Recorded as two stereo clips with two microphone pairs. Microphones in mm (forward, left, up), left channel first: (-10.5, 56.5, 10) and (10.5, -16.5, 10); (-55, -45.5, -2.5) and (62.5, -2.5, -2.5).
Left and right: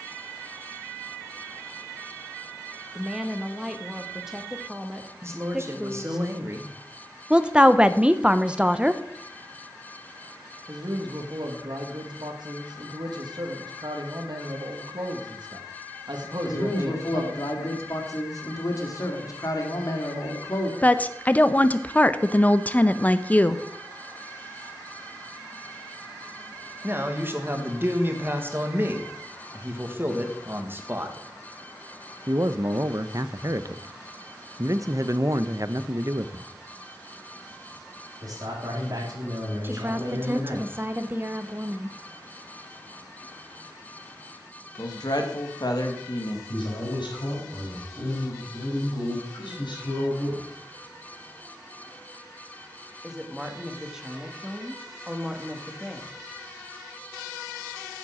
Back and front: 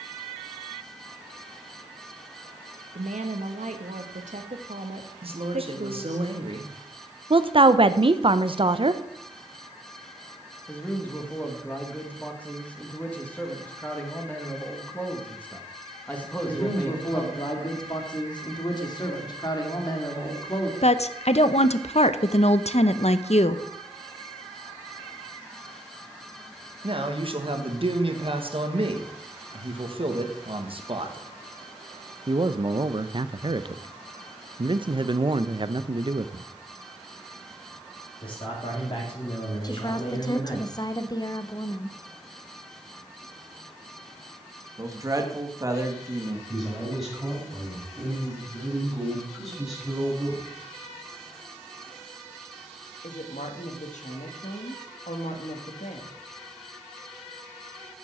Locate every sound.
3.0 s a woman speaking: 10° left, 1.3 m
5.2 s a man speaking: 20° right, 1.7 m
7.3 s a woman speaking: straight ahead, 0.6 m
10.7 s a man speaking: 85° right, 1.6 m
16.4 s a man speaking: 145° left, 2.0 m
20.8 s a woman speaking: 175° left, 0.6 m
26.8 s a man speaking: 15° right, 1.5 m
32.3 s a man speaking: 30° right, 0.5 m
38.2 s a man speaking: 115° right, 2.5 m
39.6 s a woman speaking: 120° right, 0.8 m
44.8 s a man speaking: 80° left, 1.6 m
46.5 s a man speaking: 110° left, 5.5 m
53.0 s a woman speaking: 155° right, 1.7 m